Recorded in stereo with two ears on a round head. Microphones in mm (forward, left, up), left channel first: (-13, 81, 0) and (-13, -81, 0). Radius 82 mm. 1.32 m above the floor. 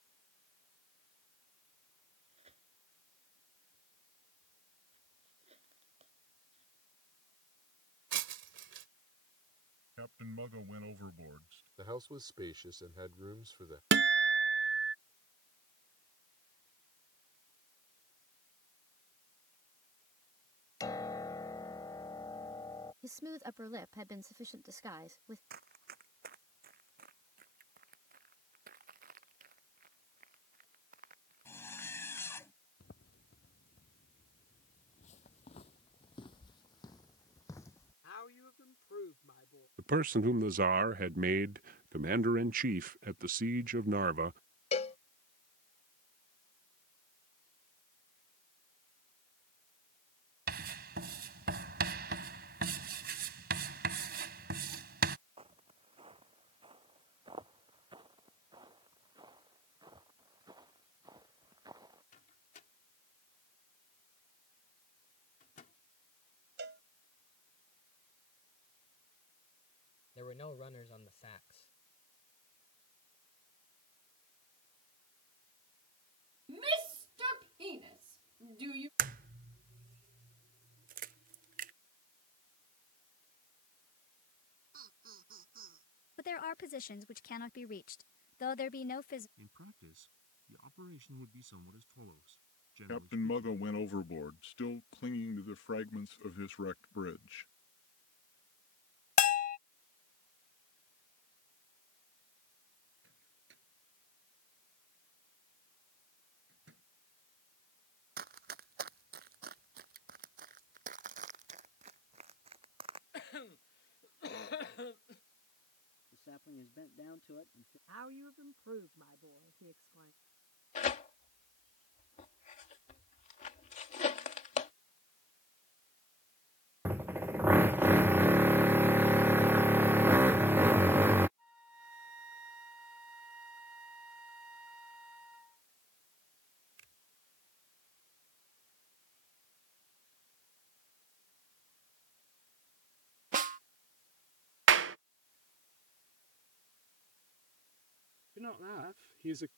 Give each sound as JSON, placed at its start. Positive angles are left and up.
{"t": 2.0, "sound": "tearing paper", "side_deg": -35}
{"t": 8.1, "sound": "breaking glass", "side_deg": -70}
{"t": 10.0, "sound": "a man speaking", "side_deg": -85}
{"t": 11.8, "sound": "a man speaking", "side_deg": -25}
{"t": 13.9, "sound": "a guitar", "side_deg": -65}
{"t": 20.8, "sound": "a piano", "side_deg": 20}
{"t": 23.0, "sound": "a woman speaking", "side_deg": -15}
{"t": 25.5, "sound": "running footsteps", "side_deg": -60}
{"t": 31.4, "sound": "a zipper", "side_deg": 15}
{"t": 32.8, "sound": "footsteps", "side_deg": 60}
{"t": 38.0, "sound": "a woman speaking", "side_deg": 75}
{"t": 39.8, "sound": "a man speaking", "side_deg": -45}
{"t": 44.7, "sound": "a cowbell", "side_deg": 35}
{"t": 50.5, "sound": "writing", "side_deg": -55}
{"t": 55.4, "sound": "footsteps", "side_deg": -35}
{"t": 62.1, "sound": "a microwave", "side_deg": 45}
{"t": 66.6, "sound": "a cowbell", "side_deg": -65}
{"t": 70.2, "sound": "a man speaking", "side_deg": 35}
{"t": 76.5, "sound": "a shout", "side_deg": -30}
{"t": 79.0, "sound": "a crack", "side_deg": -50}
{"t": 84.7, "sound": "laughter", "side_deg": -55}
{"t": 86.2, "sound": "a woman speaking", "side_deg": 50}
{"t": 89.4, "sound": "a man speaking", "side_deg": -70}
{"t": 92.9, "sound": "a man speaking", "side_deg": 75}
{"t": 99.2, "sound": "a bell", "side_deg": 45}
{"t": 103.0, "sound": "a microwave", "side_deg": -65}
{"t": 108.2, "sound": "running footsteps", "side_deg": -55}
{"t": 113.1, "sound": "a cough", "side_deg": 55}
{"t": 116.1, "sound": "a man speaking", "side_deg": 70}
{"t": 117.9, "sound": "a woman speaking", "side_deg": -80}
{"t": 120.8, "sound": "tearing paper", "side_deg": 40}
{"t": 126.8, "sound": "a drill", "side_deg": -10}
{"t": 131.4, "sound": "a flute", "side_deg": -85}
{"t": 136.8, "sound": "a finger snap", "side_deg": -75}
{"t": 143.3, "sound": "a snare drum", "side_deg": -45}
{"t": 144.7, "sound": "a clap", "side_deg": -75}
{"t": 148.4, "sound": "a woman speaking", "side_deg": -50}